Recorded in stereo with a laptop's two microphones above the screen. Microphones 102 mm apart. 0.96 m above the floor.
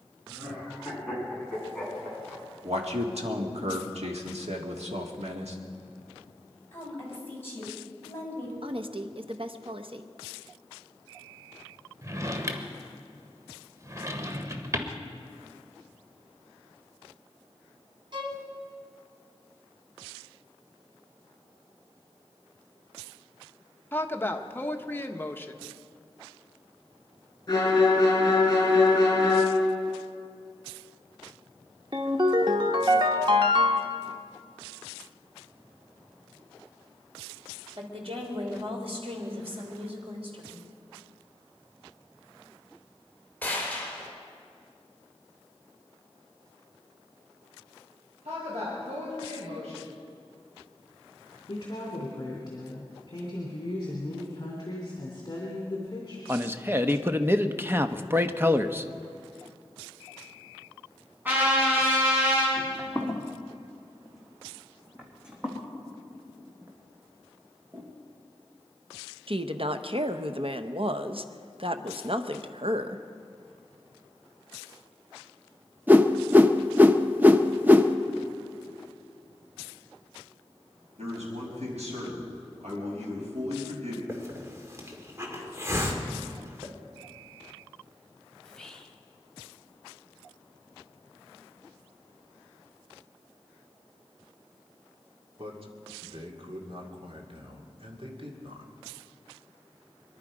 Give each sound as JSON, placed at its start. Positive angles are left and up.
{"t": 0.3, "sound": "laughter", "side_deg": -5, "distance_m": 7.5}
{"t": 2.6, "sound": "a man speaking", "side_deg": -80, "distance_m": 1.9}
{"t": 6.7, "sound": "a woman speaking", "side_deg": 20, "distance_m": 6.5}
{"t": 8.6, "sound": "a woman speaking", "side_deg": -55, "distance_m": 0.9}
{"t": 12.0, "sound": "a drawer", "side_deg": -30, "distance_m": 1.5}
{"t": 18.1, "sound": "a violin", "side_deg": -50, "distance_m": 1.8}
{"t": 23.9, "sound": "a woman speaking", "side_deg": 20, "distance_m": 1.2}
{"t": 27.5, "sound": "a violin", "side_deg": 35, "distance_m": 5.5}
{"t": 31.9, "sound": "a ringtone", "side_deg": -45, "distance_m": 0.8}
{"t": 37.8, "sound": "a woman speaking", "side_deg": -65, "distance_m": 3.0}
{"t": 43.4, "sound": "a gunshot", "side_deg": 15, "distance_m": 3.5}
{"t": 48.2, "sound": "a woman speaking", "side_deg": -85, "distance_m": 4.5}
{"t": 51.5, "sound": "a woman speaking", "side_deg": 40, "distance_m": 3.0}
{"t": 56.3, "sound": "a man speaking", "side_deg": -20, "distance_m": 0.9}
{"t": 61.2, "sound": "a trumpet", "side_deg": -15, "distance_m": 7.0}
{"t": 62.6, "sound": "footsteps", "side_deg": 15, "distance_m": 4.0}
{"t": 69.3, "sound": "a woman speaking", "side_deg": -55, "distance_m": 0.8}
{"t": 75.9, "sound": "a whoosh", "side_deg": -15, "distance_m": 0.5}
{"t": 81.0, "sound": "a man speaking", "side_deg": -85, "distance_m": 5.0}
{"t": 84.1, "sound": "a hiss", "side_deg": -25, "distance_m": 2.5}
{"t": 88.4, "sound": "whispering", "side_deg": 5, "distance_m": 0.9}
{"t": 95.4, "sound": "a man speaking", "side_deg": -60, "distance_m": 2.5}